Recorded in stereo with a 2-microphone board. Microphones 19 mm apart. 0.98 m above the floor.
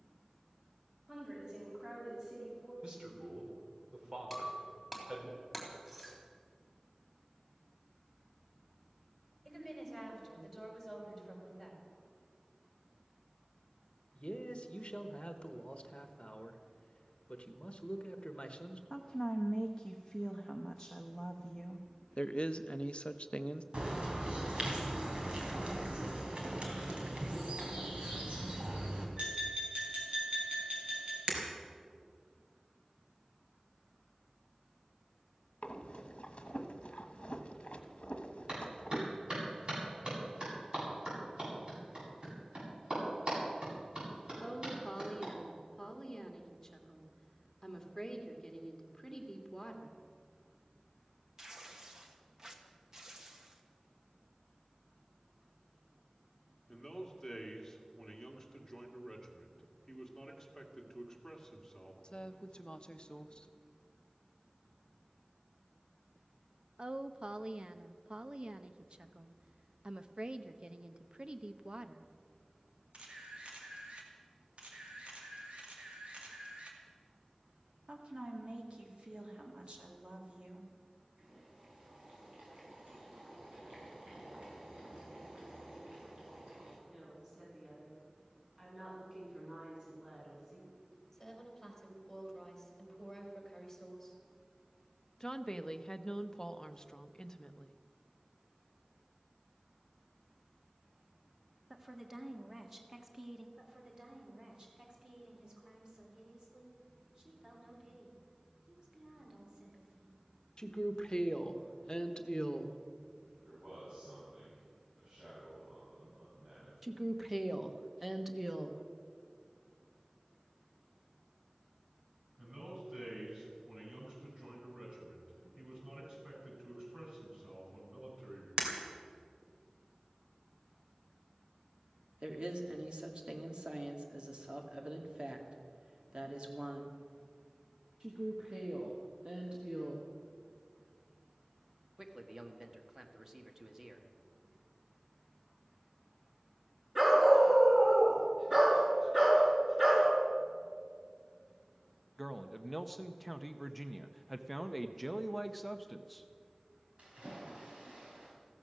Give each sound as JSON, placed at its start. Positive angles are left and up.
{"t": 1.1, "sound": "a woman speaking", "side_deg": -25, "distance_m": 6.0}
{"t": 2.8, "sound": "a man speaking", "side_deg": -55, "distance_m": 3.5}
{"t": 4.3, "sound": "breaking glass", "side_deg": -10, "distance_m": 3.0}
{"t": 9.4, "sound": "a woman speaking", "side_deg": -10, "distance_m": 5.5}
{"t": 14.2, "sound": "a man speaking", "side_deg": 55, "distance_m": 1.1}
{"t": 18.9, "sound": "a woman speaking", "side_deg": 20, "distance_m": 0.9}
{"t": 22.2, "sound": "a woman speaking", "side_deg": 60, "distance_m": 0.7}
{"t": 23.7, "sound": "a bird", "side_deg": -60, "distance_m": 3.0}
{"t": 29.2, "sound": "tapping", "side_deg": -60, "distance_m": 6.0}
{"t": 31.3, "sound": "breaking glass", "side_deg": -45, "distance_m": 4.0}
{"t": 35.6, "sound": "breathing", "side_deg": 65, "distance_m": 1.2}
{"t": 38.5, "sound": "a clap", "side_deg": -45, "distance_m": 8.0}
{"t": 44.4, "sound": "a woman speaking", "side_deg": 20, "distance_m": 2.0}
{"t": 51.4, "sound": "tearing paper", "side_deg": -30, "distance_m": 1.4}
{"t": 56.7, "sound": "a man speaking", "side_deg": 20, "distance_m": 2.0}
{"t": 62.0, "sound": "a woman speaking", "side_deg": 45, "distance_m": 0.8}
{"t": 66.8, "sound": "a woman speaking", "side_deg": -45, "distance_m": 0.8}
{"t": 72.9, "sound": "a camera shutter", "side_deg": -70, "distance_m": 2.5}
{"t": 77.9, "sound": "a woman speaking", "side_deg": -55, "distance_m": 2.5}
{"t": 81.2, "sound": "boiling", "side_deg": -65, "distance_m": 7.0}
{"t": 86.9, "sound": "a woman speaking", "side_deg": -35, "distance_m": 8.5}
{"t": 91.1, "sound": "a woman speaking", "side_deg": 15, "distance_m": 4.0}
{"t": 95.2, "sound": "a woman speaking", "side_deg": 30, "distance_m": 0.8}
{"t": 101.7, "sound": "a woman speaking", "side_deg": -20, "distance_m": 1.6}
{"t": 103.6, "sound": "a woman speaking", "side_deg": -40, "distance_m": 4.0}
{"t": 110.6, "sound": "a woman speaking", "side_deg": 35, "distance_m": 1.2}
{"t": 113.4, "sound": "a man speaking", "side_deg": -45, "distance_m": 6.0}
{"t": 116.8, "sound": "a woman speaking", "side_deg": -15, "distance_m": 1.2}
{"t": 122.4, "sound": "a man speaking", "side_deg": -40, "distance_m": 7.5}
{"t": 128.6, "sound": "breaking glass", "side_deg": -50, "distance_m": 2.5}
{"t": 132.2, "sound": "a woman speaking", "side_deg": -50, "distance_m": 2.0}
{"t": 138.0, "sound": "a woman speaking", "side_deg": -40, "distance_m": 1.6}
{"t": 142.0, "sound": "a man speaking", "side_deg": -20, "distance_m": 1.6}
{"t": 146.9, "sound": "a dog barking", "side_deg": -20, "distance_m": 5.0}
{"t": 152.2, "sound": "a man speaking", "side_deg": 5, "distance_m": 0.6}
{"t": 157.0, "sound": "a splash", "side_deg": -85, "distance_m": 5.0}